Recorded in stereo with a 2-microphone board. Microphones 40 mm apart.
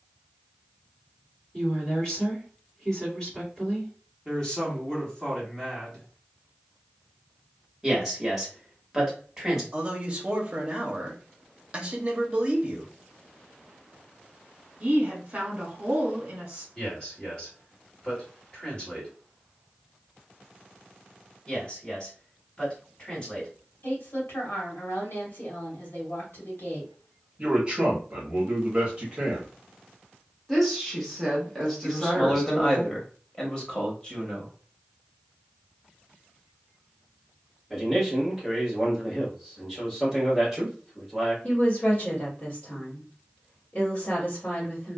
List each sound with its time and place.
1.5 s a woman speaking: 15° left (ahead or behind), 1.9 m
4.2 s a man speaking: 10° left (ahead or behind), 1.4 m
7.8 s a man speaking: 10° right (ahead or behind), 1.4 m
9.7 s a man speaking: 30° right (ahead or behind), 0.8 m
14.8 s a woman speaking: 35° right (ahead or behind), 0.8 m
16.8 s a man speaking: 15° left (ahead or behind), 1.8 m
21.5 s a man speaking: 20° left (ahead or behind), 1.8 m
23.8 s a woman speaking: 65° left (ahead or behind), 1.3 m
27.4 s a man speaking: 30° right (ahead or behind), 0.9 m
30.5 s a woman speaking: centre (ahead or behind), 1.2 m
31.8 s a man speaking: 20° left (ahead or behind), 0.9 m
37.7 s a man speaking: centre (ahead or behind), 1.3 m
41.4 s a woman speaking: 35° left (ahead or behind), 1.4 m